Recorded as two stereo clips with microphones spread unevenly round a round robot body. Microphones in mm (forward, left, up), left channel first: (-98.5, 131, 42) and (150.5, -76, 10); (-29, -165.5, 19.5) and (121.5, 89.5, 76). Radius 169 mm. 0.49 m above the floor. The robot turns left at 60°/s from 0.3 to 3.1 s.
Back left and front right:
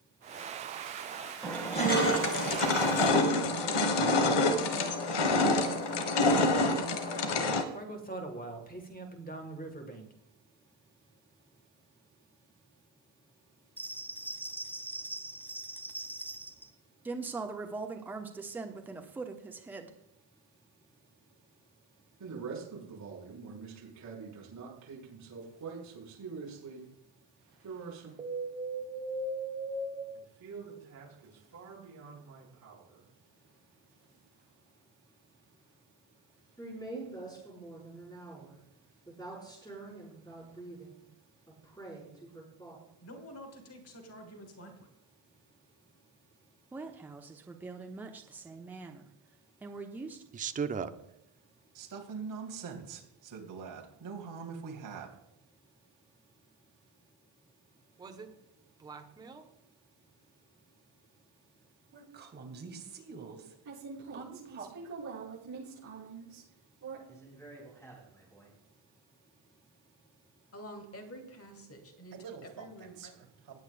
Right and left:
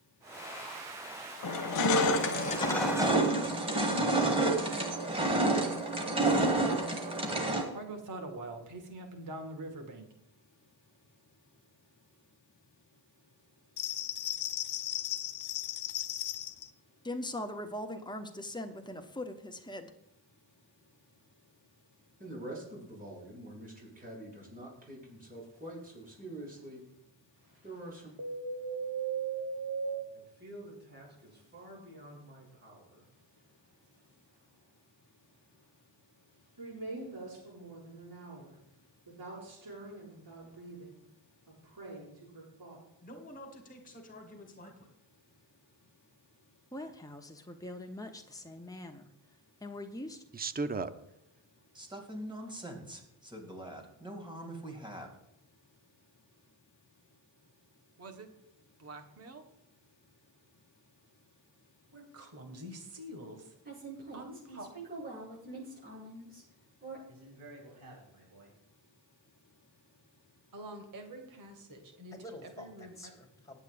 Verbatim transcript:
Fargo thought a while, pacing up and down the riverbank. Jim saw the revolving arms descend within a foot of his head. In the rest of the volume, where Mister Caddy does not take himself quite so seriously, there are some... I feel the task is far beyond my power. He remained thus for more than an hour, without stirring and without breathing, a prey to her thought. No one ought to take such arguments lightly. Wet houses were built in much the same manner, and were used... He stood up. Stuff and nonsense, said the lad. No harm if we had. Was it blackmail? We're clumsy seals. As in plates, and sprinkle well with minced almonds, or... His invariable habit, my boy. Along every passage and into every room...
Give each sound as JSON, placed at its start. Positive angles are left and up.
{"t": 1.4, "sound": "crushing", "azimuth_deg": -125, "distance_m": 1.3}
{"t": 7.7, "sound": "a man speaking", "azimuth_deg": 75, "distance_m": 2.5}
{"t": 13.8, "sound": "a bell", "azimuth_deg": -135, "distance_m": 0.7}
{"t": 17.1, "sound": "a woman speaking", "azimuth_deg": -105, "distance_m": 1.2}
{"t": 22.2, "sound": "a man speaking", "azimuth_deg": -5, "distance_m": 6.0}
{"t": 28.2, "sound": "an alarm", "azimuth_deg": 20, "distance_m": 1.5}
{"t": 30.1, "sound": "a man speaking", "azimuth_deg": 0, "distance_m": 7.5}
{"t": 36.6, "sound": "a woman speaking", "azimuth_deg": 60, "distance_m": 6.5}
{"t": 43.0, "sound": "a man speaking", "azimuth_deg": -175, "distance_m": 2.0}
{"t": 46.7, "sound": "a woman speaking", "azimuth_deg": -105, "distance_m": 0.9}
{"t": 50.3, "sound": "a man speaking", "azimuth_deg": 0, "distance_m": 0.8}
{"t": 51.8, "sound": "a man speaking", "azimuth_deg": -20, "distance_m": 3.5}
{"t": 58.0, "sound": "a man speaking", "azimuth_deg": 30, "distance_m": 1.8}
{"t": 61.9, "sound": "a woman speaking", "azimuth_deg": 20, "distance_m": 3.0}
{"t": 63.6, "sound": "a woman speaking", "azimuth_deg": 0, "distance_m": 8.0}
{"t": 67.1, "sound": "a man speaking", "azimuth_deg": 55, "distance_m": 4.0}
{"t": 70.5, "sound": "a woman speaking", "azimuth_deg": 90, "distance_m": 2.5}
{"t": 72.1, "sound": "a man speaking", "azimuth_deg": -45, "distance_m": 3.5}